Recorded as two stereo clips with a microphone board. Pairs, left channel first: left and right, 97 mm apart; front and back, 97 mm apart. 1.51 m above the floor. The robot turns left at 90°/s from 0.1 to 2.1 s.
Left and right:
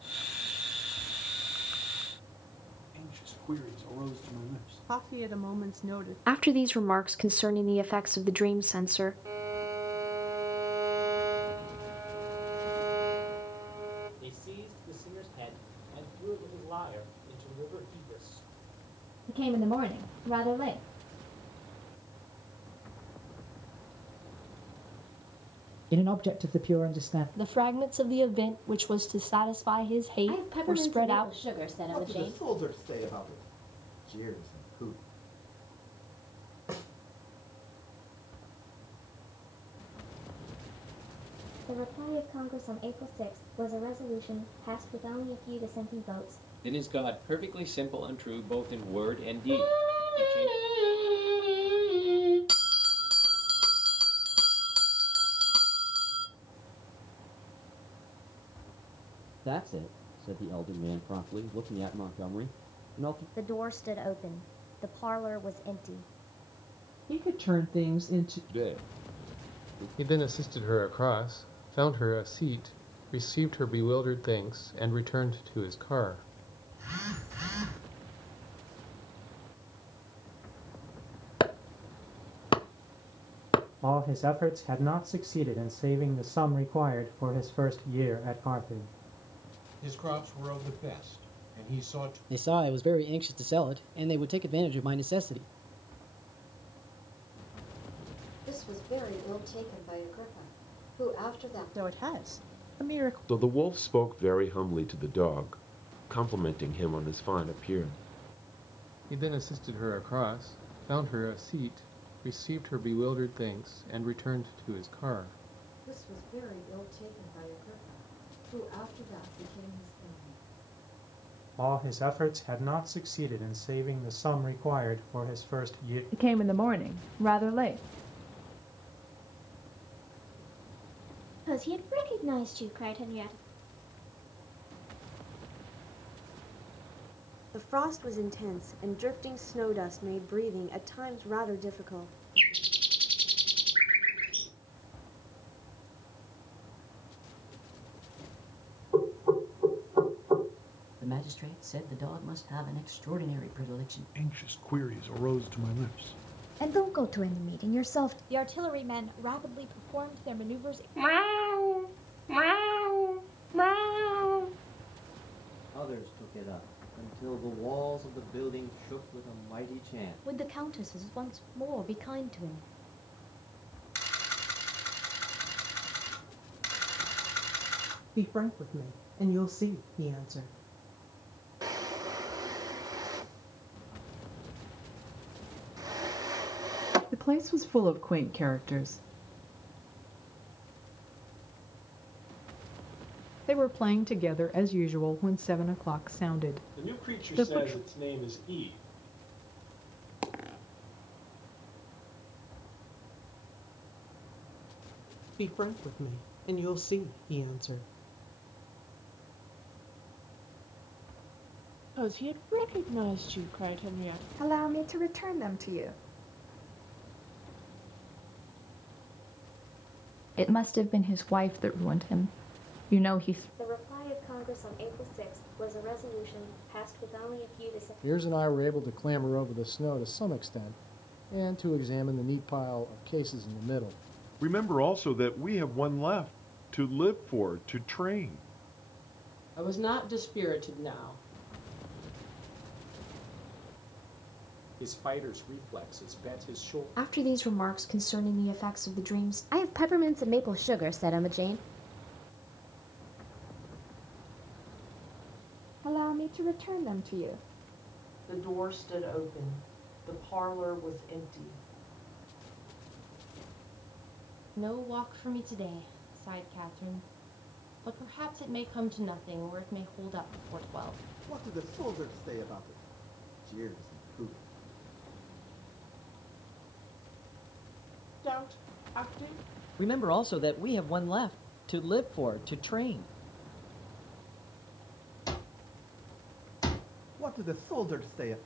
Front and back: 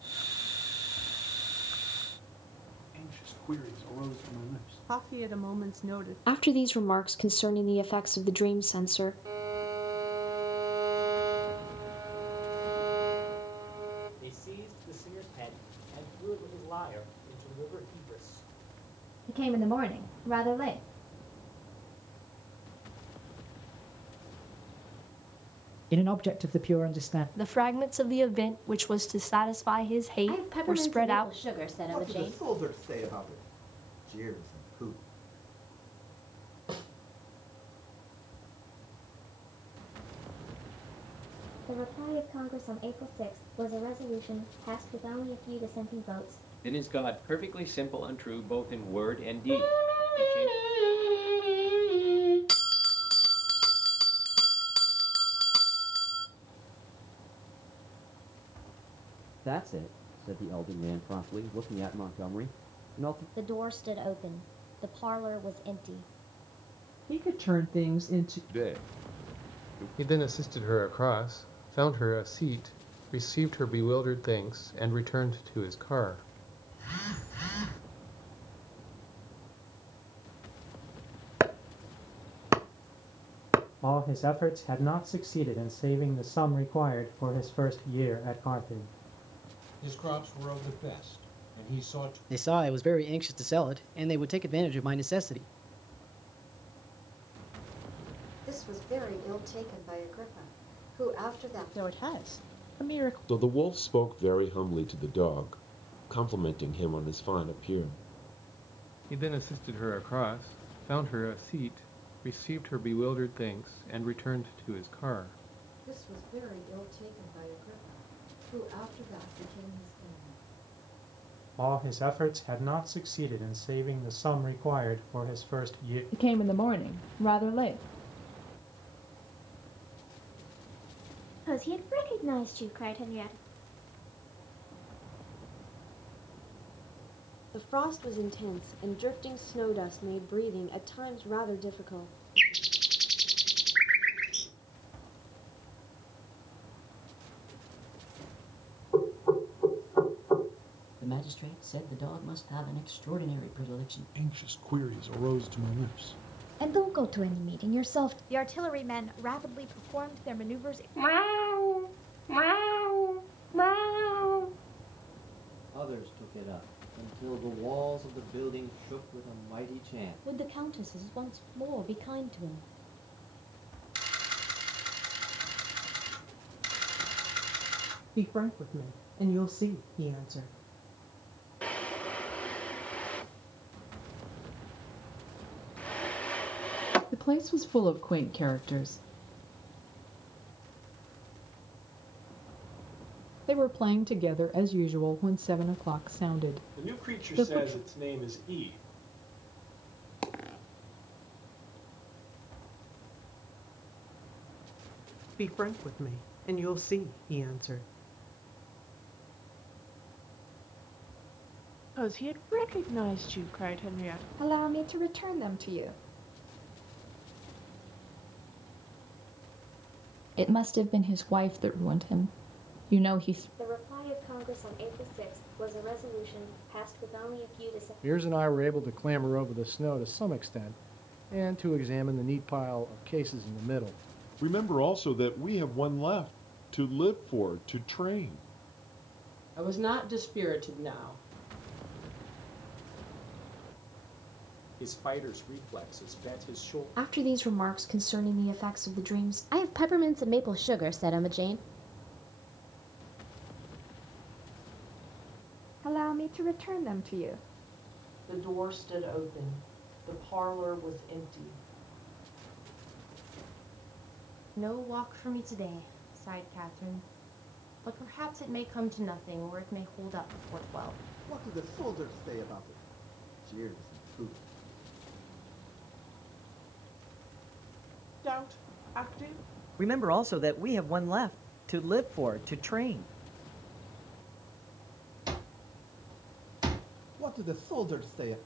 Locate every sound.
2.9 s a man speaking: 75° right, 4 m
4.9 s a woman speaking: 130° right, 0.9 m
6.3 s a woman speaking: 15° right, 0.8 m
9.2 s a violin: 135° right, 0.6 m
14.2 s a man speaking: 60° right, 3.5 m
19.3 s a woman speaking: 100° right, 2.5 m
25.9 s a man speaking: 90° right, 0.7 m
27.4 s a woman speaking: 90° right, 0.8 m
30.3 s a woman speaking: 90° right, 3.5 m
31.9 s a man speaking: 120° left, 4 m
36.7 s a snare drum: 150° right, 2.5 m
41.7 s a woman speaking: 130° right, 2 m
46.6 s a man speaking: 70° right, 1.9 m
49.5 s singing: 70° right, 3 m
52.5 s a bell: 80° right, 1.0 m
59.5 s a man speaking: 120° right, 0.7 m
63.4 s a woman speaking: 150° left, 1.1 m
67.1 s a woman speaking: 125° right, 1.3 m
68.5 s a man speaking: 105° right, 0.8 m
70.0 s a man speaking: 50° left, 0.8 m
76.7 s a phone buzzing: 50° right, 1.7 m
81.4 s chopping: 120° left, 0.6 m
83.8 s a man speaking: 40° right, 0.8 m
89.8 s a man speaking: 40° right, 2 m
92.3 s a man speaking: 95° right, 0.5 m
98.5 s a woman speaking: 125° left, 4 m
101.8 s a woman speaking: 40° right, 0.9 m
103.3 s a man speaking: 15° left, 0.8 m
109.1 s a man speaking: 60° right, 0.7 m
115.9 s a woman speaking: 150° left, 4.5 m
121.6 s a man speaking: 135° right, 1.6 m
126.1 s a woman speaking: 15° right, 0.6 m
131.5 s a woman speaking: 70° right, 2 m
137.5 s a woman speaking: 30° right, 1.2 m
142.4 s a bird: 90° right, 1.1 m
148.9 s knocking: 65° right, 4 m
151.0 s a man speaking: 35° right, 2 m
154.2 s a man speaking: 160° left, 0.7 m
156.6 s a woman speaking: 145° left, 1.1 m
158.3 s a woman speaking: 75° right, 0.9 m
161.0 s a cat meowing: 10° right, 1.2 m
165.7 s a man speaking: 150° left, 1.7 m
170.2 s a woman speaking: 175° right, 1.4 m
173.9 s a camera shutter: 150° left, 5 m
178.2 s a woman speaking: 140° right, 1.3 m
181.6 s a drawer: 70° right, 0.8 m
187.1 s a woman speaking: 30° right, 0.7 m
193.5 s a woman speaking: 165° left, 0.8 m
196.8 s a man speaking: 130° left, 3 m
200.2 s a dropped coin: 45° right, 0.9 m
205.4 s a woman speaking: 75° left, 0.8 m
212.0 s a woman speaking: 75° right, 0.8 m
214.4 s a woman speaking: 150° right, 0.9 m
220.4 s a woman speaking: 165° left, 1.0 m
223.6 s a woman speaking: 155° left, 4 m
228.0 s a man speaking: 110° left, 0.6 m
234.4 s a man speaking: 15° left, 0.6 m
239.6 s a woman speaking: 135° left, 2.5 m
244.8 s a man speaking: 45° right, 1.5 m
247.0 s a woman speaking: 140° left, 1.6 m
249.5 s a woman speaking: 140° right, 0.7 m
255.8 s a woman speaking: 105° right, 0.6 m
258.3 s a woman speaking: 150° left, 5 m
264.6 s a woman speaking: 120° right, 1.7 m
271.3 s a man speaking: 135° right, 2.5 m
278.2 s a woman speaking: 130° left, 3 m
279.8 s a man speaking: 115° left, 0.5 m
285.3 s an alarm clock: 140° left, 2.5 m
287.2 s a man speaking: 160° right, 1.5 m